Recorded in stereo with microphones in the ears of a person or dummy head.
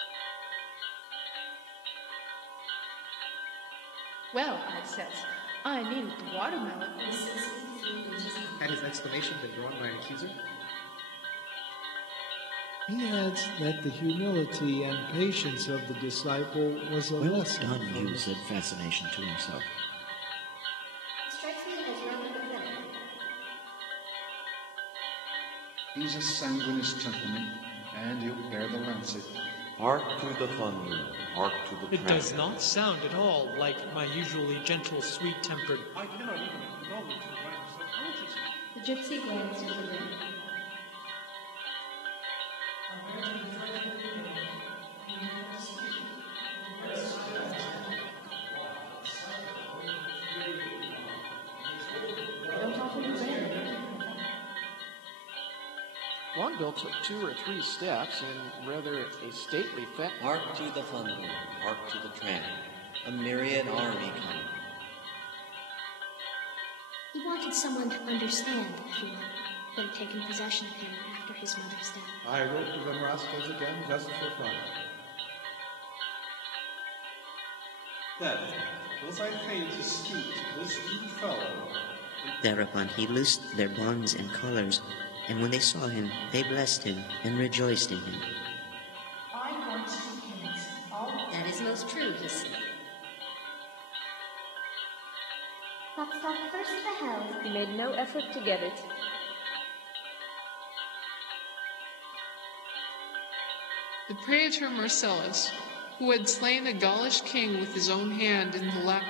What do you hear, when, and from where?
4.3 s a woman speaking: 5° right (ahead or behind), 1.6 m
7.0 s a woman speaking: 60° left (ahead or behind), 4.5 m
8.6 s a man speaking: 55° left (ahead or behind), 1.2 m
12.9 s a man speaking: 30° left (ahead or behind), 0.7 m
17.2 s a man speaking: 45° right (ahead or behind), 0.6 m
21.3 s a woman speaking: 45° right (ahead or behind), 5 m
25.9 s a man speaking: 5° right (ahead or behind), 1.8 m
29.8 s a man speaking: 15° right (ahead or behind), 1.1 m
31.9 s a woman speaking: 75° left (ahead or behind), 0.8 m
36.0 s a man speaking: 10° right (ahead or behind), 2.5 m
38.8 s a woman speaking: 35° left (ahead or behind), 2.5 m
42.9 s a woman speaking: 85° left, 7 m
46.8 s a man speaking: 50° left (ahead or behind), 6 m
52.5 s a woman speaking: 30° right (ahead or behind), 2.5 m
56.4 s a man speaking: 25° right (ahead or behind), 0.6 m
60.2 s a man speaking: 30° right (ahead or behind), 1.7 m
67.1 s a woman speaking: 45° left (ahead or behind), 1.5 m
72.2 s a man speaking: 45° right (ahead or behind), 1.3 m
78.2 s a man speaking: 15° left (ahead or behind), 3 m
82.4 s a man speaking: 40° left (ahead or behind), 0.6 m
89.3 s a woman speaking: 5° left (ahead or behind), 5.5 m
91.3 s a woman speaking: 55° left (ahead or behind), 1.6 m
96.0 s a woman speaking: 5° right (ahead or behind), 2.5 m
97.4 s a woman speaking: 10° left (ahead or behind), 0.7 m
104.1 s a woman speaking: 50° left (ahead or behind), 0.7 m